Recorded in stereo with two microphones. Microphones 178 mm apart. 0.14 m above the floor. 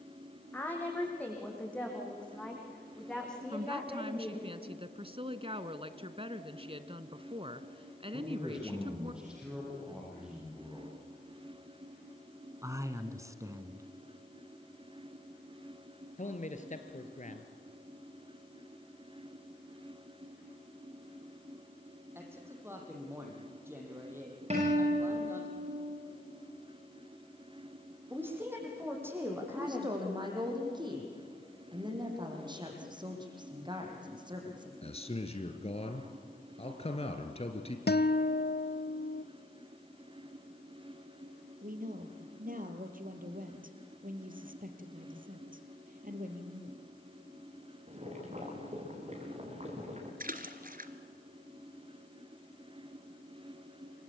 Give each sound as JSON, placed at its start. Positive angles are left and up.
{"t": 0.5, "sound": "a woman speaking", "side_deg": 10, "distance_m": 7.0}
{"t": 3.5, "sound": "a woman speaking", "side_deg": -35, "distance_m": 1.2}
{"t": 8.1, "sound": "a man speaking", "side_deg": -5, "distance_m": 6.0}
{"t": 12.6, "sound": "a man speaking", "side_deg": -20, "distance_m": 1.5}
{"t": 16.2, "sound": "a man speaking", "side_deg": 45, "distance_m": 2.5}
{"t": 22.1, "sound": "a man speaking", "side_deg": -15, "distance_m": 5.5}
{"t": 24.5, "sound": "a guitar", "side_deg": -40, "distance_m": 9.5}
{"t": 28.1, "sound": "a woman speaking", "side_deg": -10, "distance_m": 6.5}
{"t": 29.5, "sound": "a woman speaking", "side_deg": -25, "distance_m": 6.0}
{"t": 34.8, "sound": "a man speaking", "side_deg": 35, "distance_m": 2.0}
{"t": 37.9, "sound": "a guitar", "side_deg": 70, "distance_m": 0.9}
{"t": 41.6, "sound": "a woman speaking", "side_deg": -50, "distance_m": 3.0}
{"t": 47.9, "sound": "boiling", "side_deg": -40, "distance_m": 6.5}
{"t": 50.2, "sound": "a splash", "side_deg": -55, "distance_m": 1.6}